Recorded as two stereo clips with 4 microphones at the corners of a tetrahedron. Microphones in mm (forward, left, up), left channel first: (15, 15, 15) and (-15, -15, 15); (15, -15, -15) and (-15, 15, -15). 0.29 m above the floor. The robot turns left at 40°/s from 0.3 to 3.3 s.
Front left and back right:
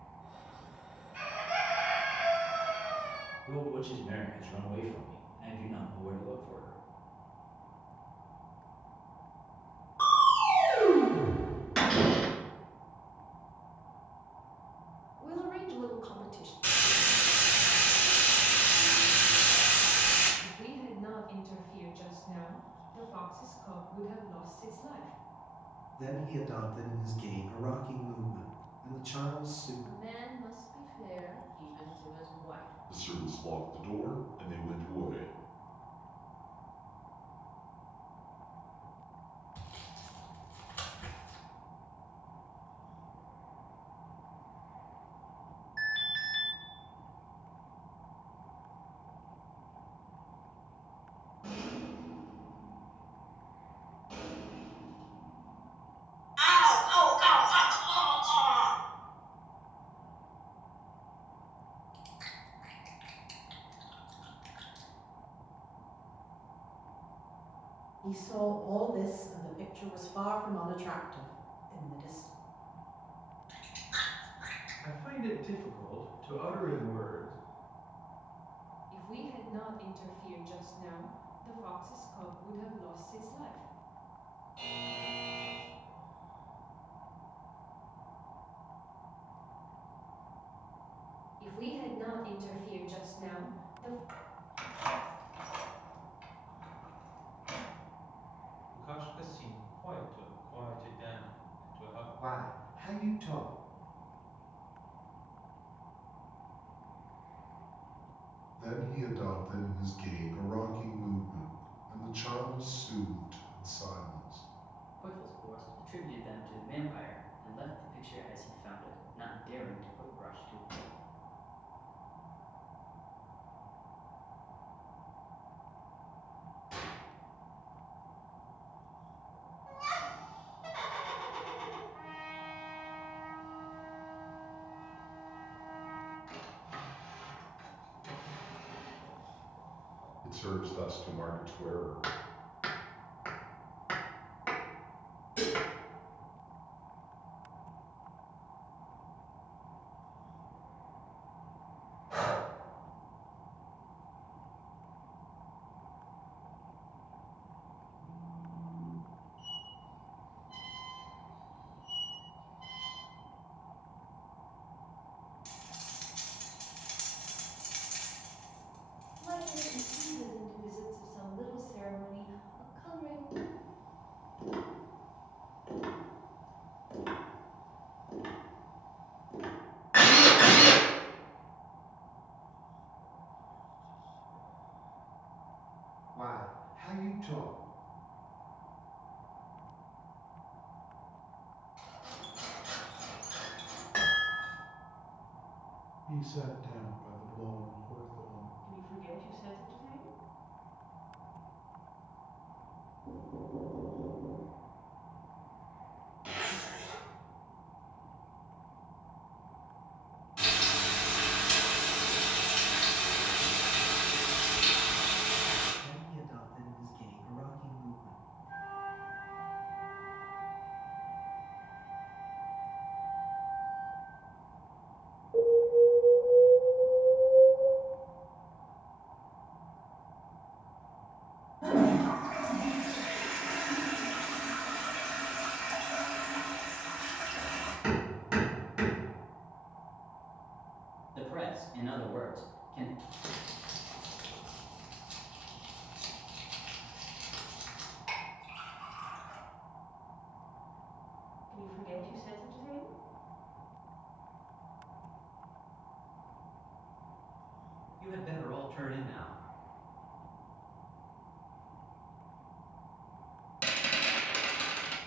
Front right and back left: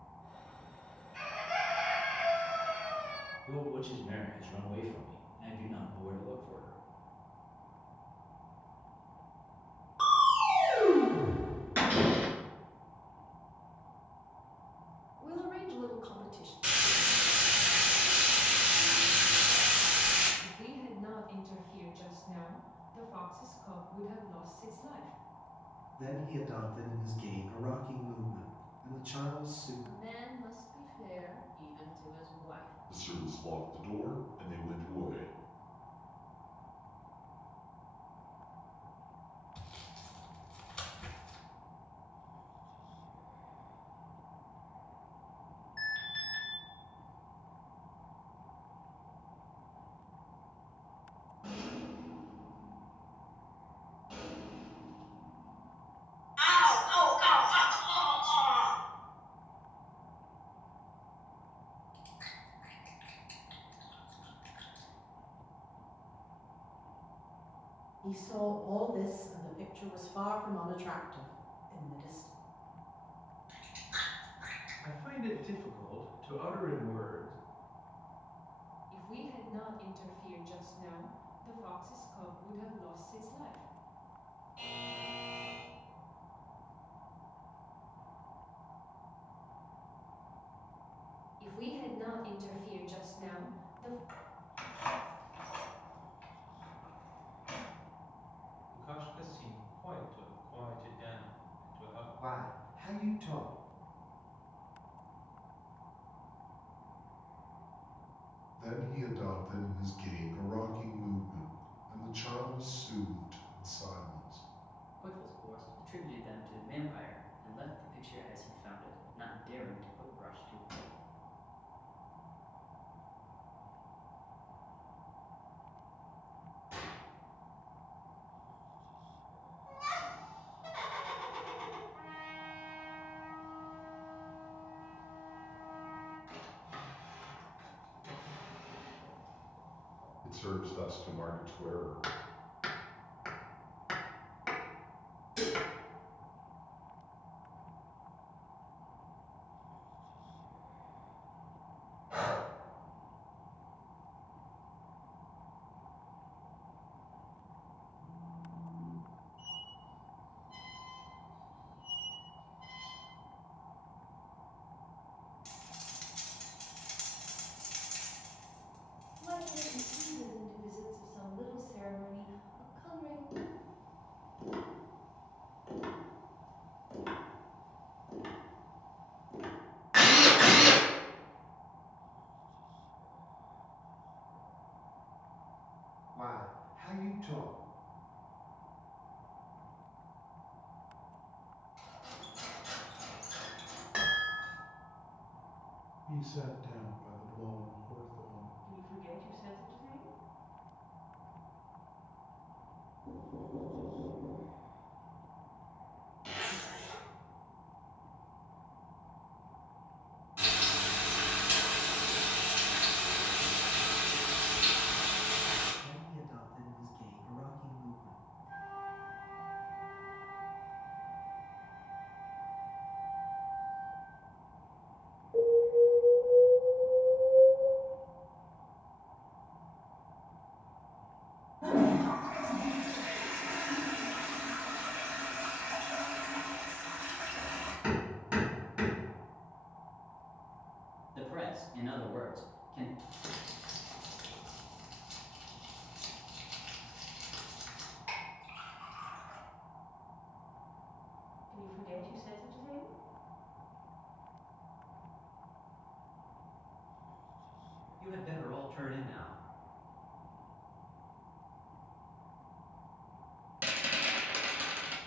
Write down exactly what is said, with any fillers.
The old witch's mare has run away from me, and I do not know where to look for her. We'll arrange a little competition. If we had not interfered just now, the fox's cub would have lost its life. Then he adopted in his game a rocking movement, and the child soon... A man must be fair, even to his wife. The servants locked the door, and they went away. He saw all this, and the picture was far from unattractive in the distance. I find it difficult to utter in words. If we had not interfered just now, the fox's cub would have lost its life. If we had not interfered just now, the... Lukashka seemed quite to have quieted down and to have... Why, how you talk? Then he adopted in his game a rocking movement, and the child was soothed in silence. Teufelsbürst attributed them to the vampire and left the picture as he found it, not daring to put brush to it. It serves thus to mark its wearer. Life may be seasoned into visits of some little ceremony, a coloring... Why, how you talk? He sat down by the blown hawthorn. Can you forget you said such a thing? Then he adopted in his game a rocking movement. The press, in other words, can... Can you forget you said such a thing? You had better all turn in now.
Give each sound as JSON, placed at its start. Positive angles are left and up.
{"t": 1.1, "sound": "a bird", "azimuth_deg": -135, "distance_m": 1.4}
{"t": 3.5, "sound": "a man speaking", "azimuth_deg": -85, "distance_m": 1.4}
{"t": 10.0, "sound": "crushing", "azimuth_deg": 60, "distance_m": 0.9}
{"t": 11.8, "sound": "a cupboard door", "azimuth_deg": 130, "distance_m": 1.6}
{"t": 15.2, "sound": "a woman speaking", "azimuth_deg": 125, "distance_m": 0.9}
{"t": 16.6, "sound": "frying", "azimuth_deg": 80, "distance_m": 1.2}
{"t": 20.4, "sound": "a woman speaking", "azimuth_deg": 85, "distance_m": 1.7}
{"t": 26.0, "sound": "a man speaking", "azimuth_deg": 135, "distance_m": 1.3}
{"t": 29.8, "sound": "a woman speaking", "azimuth_deg": -105, "distance_m": 0.9}
{"t": 32.9, "sound": "a man speaking", "azimuth_deg": -155, "distance_m": 1.4}
{"t": 39.5, "sound": "sawing", "azimuth_deg": 20, "distance_m": 0.7}
{"t": 45.8, "sound": "an alarm", "azimuth_deg": -10, "distance_m": 1.1}
{"t": 51.4, "sound": "a rattle", "azimuth_deg": 90, "distance_m": 1.0}
{"t": 56.4, "sound": "a shout", "azimuth_deg": -55, "distance_m": 1.0}
{"t": 61.9, "sound": "chewing", "azimuth_deg": -55, "distance_m": 0.8}
{"t": 68.0, "sound": "a woman speaking", "azimuth_deg": -15, "distance_m": 1.1}
{"t": 73.5, "sound": "chewing", "azimuth_deg": 180, "distance_m": 1.9}
{"t": 74.8, "sound": "a man speaking", "azimuth_deg": 85, "distance_m": 1.5}
{"t": 78.9, "sound": "a woman speaking", "azimuth_deg": -110, "distance_m": 0.9}
{"t": 84.6, "sound": "a buzzer", "azimuth_deg": 115, "distance_m": 1.8}
{"t": 91.4, "sound": "a woman speaking", "azimuth_deg": -145, "distance_m": 1.5}
{"t": 94.1, "sound": "keys jangling", "azimuth_deg": -90, "distance_m": 1.0}
{"t": 98.7, "sound": "a man speaking", "azimuth_deg": -30, "distance_m": 1.3}
{"t": 102.2, "sound": "a man speaking", "azimuth_deg": 180, "distance_m": 1.7}
{"t": 108.6, "sound": "a man speaking", "azimuth_deg": -160, "distance_m": 1.3}
{"t": 115.0, "sound": "a man speaking", "azimuth_deg": 35, "distance_m": 1.0}
{"t": 120.7, "sound": "a pop", "azimuth_deg": 60, "distance_m": 1.3}
{"t": 126.7, "sound": "a gunshot", "azimuth_deg": 135, "distance_m": 1.9}
{"t": 129.7, "sound": "laughter", "azimuth_deg": 110, "distance_m": 1.9}
{"t": 131.9, "sound": "a trumpet", "azimuth_deg": 145, "distance_m": 0.6}
{"t": 136.3, "sound": "a drawer", "azimuth_deg": 125, "distance_m": 1.5}
{"t": 140.2, "sound": "a man speaking", "azimuth_deg": -100, "distance_m": 1.2}
{"t": 142.0, "sound": "hammering", "azimuth_deg": 35, "distance_m": 0.9}
{"t": 145.4, "sound": "dishes clattering", "azimuth_deg": 50, "distance_m": 1.1}
{"t": 152.1, "sound": "breathing", "azimuth_deg": 135, "distance_m": 0.7}
{"t": 158.0, "sound": "a phone buzzing", "azimuth_deg": -150, "distance_m": 1.0}
{"t": 159.4, "sound": "a squeak", "azimuth_deg": 160, "distance_m": 1.4}
{"t": 165.4, "sound": "cutlery clinking", "azimuth_deg": 5, "distance_m": 0.5}
{"t": 169.2, "sound": "a woman speaking", "azimuth_deg": 135, "distance_m": 0.9}
{"t": 173.3, "sound": "tapping", "azimuth_deg": -120, "distance_m": 1.0}
{"t": 179.9, "sound": "a drill", "azimuth_deg": 55, "distance_m": 1.1}
{"t": 186.2, "sound": "a man speaking", "azimuth_deg": 135, "distance_m": 1.7}
{"t": 191.8, "sound": "cutlery clinking", "azimuth_deg": -145, "distance_m": 0.8}
{"t": 193.9, "sound": "a chime", "azimuth_deg": 80, "distance_m": 1.1}
{"t": 196.1, "sound": "a man speaking", "azimuth_deg": -105, "distance_m": 1.2}
{"t": 198.6, "sound": "a woman speaking", "azimuth_deg": 125, "distance_m": 1.3}
{"t": 203.1, "sound": "knocking", "azimuth_deg": -130, "distance_m": 1.1}
{"t": 206.2, "sound": "a zipper", "azimuth_deg": -110, "distance_m": 1.0}
{"t": 210.4, "sound": "frying", "azimuth_deg": 120, "distance_m": 1.8}
{"t": 215.8, "sound": "a man speaking", "azimuth_deg": 95, "distance_m": 1.5}
{"t": 218.5, "sound": "a flute", "azimuth_deg": 15, "distance_m": 0.5}
{"t": 225.3, "sound": "an alarm", "azimuth_deg": -170, "distance_m": 1.2}
{"t": 231.6, "sound": "a toilet flushing", "azimuth_deg": 155, "distance_m": 1.9}
{"t": 237.8, "sound": "hammering", "azimuth_deg": 170, "distance_m": 1.5}
{"t": 241.2, "sound": "a man speaking", "azimuth_deg": -160, "distance_m": 1.9}
{"t": 243.0, "sound": "crumpling", "azimuth_deg": -165, "distance_m": 0.7}
{"t": 248.1, "sound": "a clink", "azimuth_deg": 140, "distance_m": 1.8}
{"t": 251.5, "sound": "a woman speaking", "azimuth_deg": 115, "distance_m": 1.7}
{"t": 258.0, "sound": "a man speaking", "azimuth_deg": 165, "distance_m": 1.5}
{"t": 263.6, "sound": "a rattle", "azimuth_deg": 100, "distance_m": 0.5}